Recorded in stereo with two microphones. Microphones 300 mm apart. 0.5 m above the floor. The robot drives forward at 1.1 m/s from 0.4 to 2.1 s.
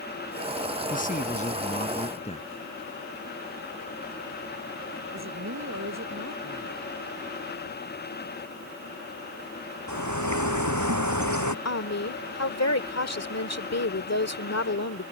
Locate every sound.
0.9 s a man speaking: 30° left (ahead or behind); by 2.6 s 20° left (ahead or behind)
5.1 s a man speaking: 60° right (ahead or behind)
9.9 s a bird: 75° right (ahead or behind)
11.7 s a woman speaking: 55° left (ahead or behind)